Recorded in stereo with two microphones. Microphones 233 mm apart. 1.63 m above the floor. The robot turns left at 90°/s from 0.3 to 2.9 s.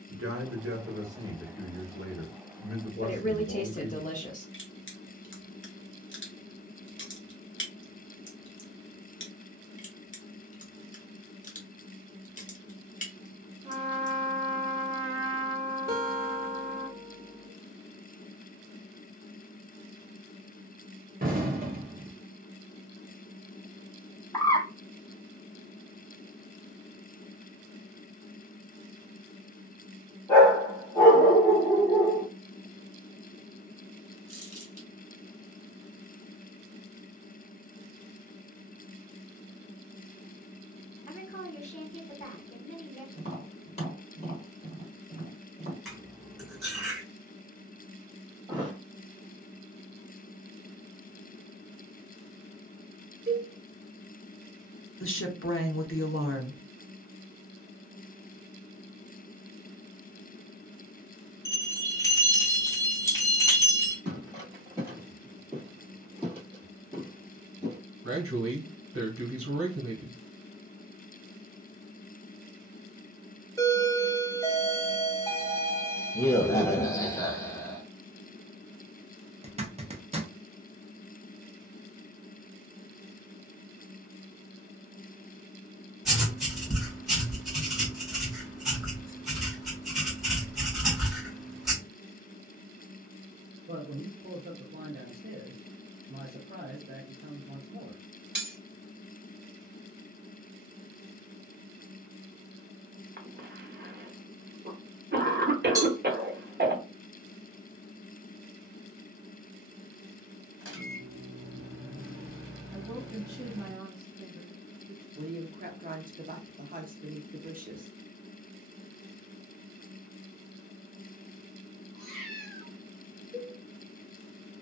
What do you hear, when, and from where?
0.1 s a man speaking: 75° right, 1.0 m; by 4.0 s 50° left, 1.0 m
3.0 s a woman speaking: 30° left (ahead or behind), 0.6 m
4.5 s crushing: 55° left (ahead or behind), 0.8 m
9.8 s crushing: 35° left (ahead or behind), 0.7 m
13.6 s a trumpet: 25° right (ahead or behind), 0.8 m
15.9 s a guitar: 15° right (ahead or behind), 1.1 m
21.2 s an explosion: 40° right (ahead or behind), 0.8 m
24.3 s a bird: 15° left (ahead or behind), 0.5 m
30.3 s a dog barking: 15° left (ahead or behind), 1.2 m
34.3 s crumpling: 35° right (ahead or behind), 1.8 m
41.1 s a woman speaking: 30° left (ahead or behind), 1.1 m
43.1 s tapping: 25° left (ahead or behind), 1.6 m
45.9 s cutlery clinking: centre (ahead or behind), 1.5 m
48.5 s a thud: 15° right (ahead or behind), 1.3 m
53.3 s a cowbell: 45° right (ahead or behind), 0.7 m
55.0 s a woman speaking: 65° left (ahead or behind), 0.7 m
61.5 s a bell: 15° left (ahead or behind), 0.8 m
64.0 s footsteps: 20° right (ahead or behind), 1.8 m; by 67.8 s 20° left (ahead or behind), 1.9 m
68.0 s a man speaking: 70° right (ahead or behind), 1.2 m
73.6 s a doorbell: 15° left (ahead or behind), 0.7 m
79.4 s a zipper: 25° right (ahead or behind), 0.6 m
86.0 s writing: centre (ahead or behind), 1.2 m
93.7 s a man speaking: 40° right (ahead or behind), 0.7 m
98.3 s cutlery clinking: 5° right (ahead or behind), 1.3 m
103.2 s a cough: 45° right (ahead or behind), 0.7 m
105.8 s a cowbell: 15° right (ahead or behind), 1.0 m
110.6 s a microwave: 80° left, 1.2 m
112.7 s a woman speaking: 15° right (ahead or behind), 1.1 m
115.2 s a woman speaking: 35° right (ahead or behind), 0.7 m
122.0 s a cat meowing: centre (ahead or behind), 0.9 m
123.3 s a cowbell: 10° right (ahead or behind), 0.8 m